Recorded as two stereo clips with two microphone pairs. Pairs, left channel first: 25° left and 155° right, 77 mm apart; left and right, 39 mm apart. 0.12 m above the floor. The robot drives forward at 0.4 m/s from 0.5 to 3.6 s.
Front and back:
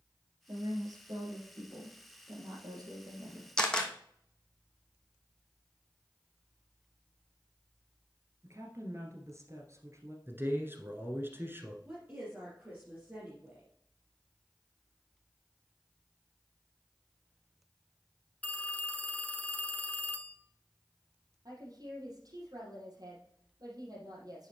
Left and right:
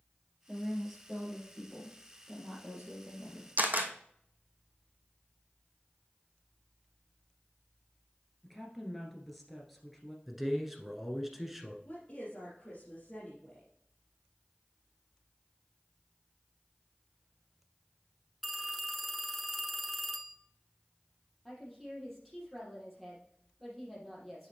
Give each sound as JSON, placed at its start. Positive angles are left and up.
{"t": 0.5, "sound": "a woman speaking", "azimuth_deg": -175, "distance_m": 3.0}
{"t": 3.6, "sound": "a camera shutter", "azimuth_deg": -55, "distance_m": 1.2}
{"t": 8.4, "sound": "a woman speaking", "azimuth_deg": 175, "distance_m": 1.6}
{"t": 10.3, "sound": "a man speaking", "azimuth_deg": -175, "distance_m": 1.2}
{"t": 11.8, "sound": "a woman speaking", "azimuth_deg": 140, "distance_m": 3.0}
{"t": 18.4, "sound": "a phone ringing", "azimuth_deg": -5, "distance_m": 0.8}
{"t": 21.4, "sound": "a woman speaking", "azimuth_deg": 175, "distance_m": 4.0}